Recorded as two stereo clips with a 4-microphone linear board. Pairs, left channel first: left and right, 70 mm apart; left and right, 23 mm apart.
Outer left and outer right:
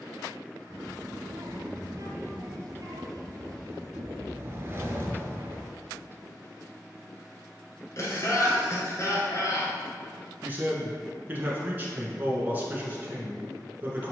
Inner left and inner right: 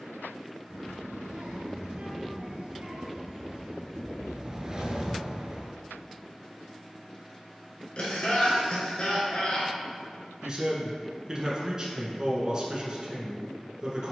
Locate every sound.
0.7 s a child speaking: 55° right (ahead or behind), 1.7 m
3.9 s a whoosh: 35° right (ahead or behind), 0.9 m
8.0 s laughter: 45° left (ahead or behind), 1.7 m
10.4 s a man speaking: 25° right (ahead or behind), 1.4 m